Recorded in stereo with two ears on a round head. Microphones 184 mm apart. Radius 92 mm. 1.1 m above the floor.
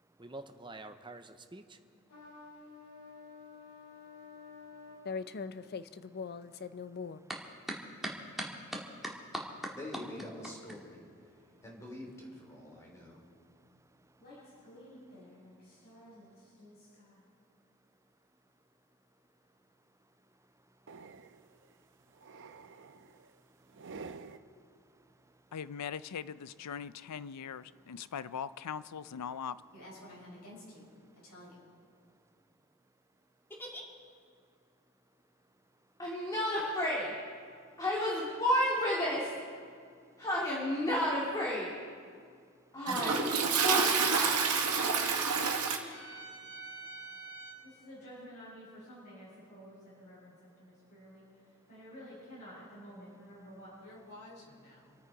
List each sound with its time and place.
0.2 s a man speaking: 20° right (ahead or behind), 0.8 m
2.1 s a trumpet: 80° left, 8 m
5.0 s a woman speaking: 50° left (ahead or behind), 0.7 m
7.3 s a clap: centre (ahead or behind), 1.7 m
9.7 s a man speaking: 15° left (ahead or behind), 3.5 m
14.2 s a woman speaking: 50° left (ahead or behind), 6 m
20.9 s breathing: 60° right (ahead or behind), 0.6 m
25.5 s a woman speaking: 85° left, 0.5 m
29.7 s a woman speaking: 85° left, 7 m
33.5 s a giggle: 10° left (ahead or behind), 2.5 m
36.0 s a shout: 20° left (ahead or behind), 2.5 m
42.9 s a toilet flushing: 75° right (ahead or behind), 2.0 m
45.9 s a violin: 85° left, 8 m
47.6 s a woman speaking: 50° left (ahead or behind), 7.5 m
53.8 s a woman speaking: 70° left (ahead or behind), 4.5 m